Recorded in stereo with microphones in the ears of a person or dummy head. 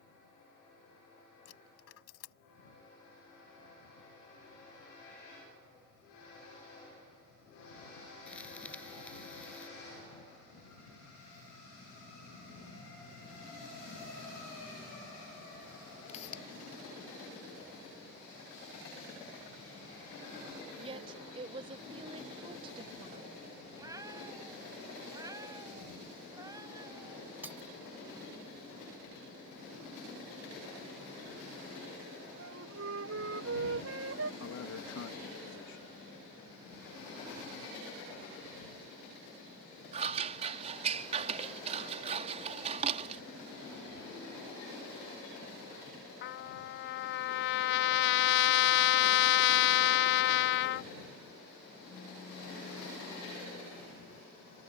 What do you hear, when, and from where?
1.4 s a dropped coin: 80° left
8.3 s a thud: 5° left (ahead or behind)
16.1 s a pop: 35° left (ahead or behind)
20.8 s a woman speaking: 30° right (ahead or behind)
23.7 s a cat meowing: 20° right (ahead or behind)
27.4 s breaking glass: 10° right (ahead or behind)
32.4 s a flute: 60° right (ahead or behind)
34.4 s a man speaking: 65° left (ahead or behind)
39.9 s scissors: 35° right (ahead or behind)
46.2 s a trumpet: 55° left (ahead or behind)
51.9 s a pop: 35° left (ahead or behind)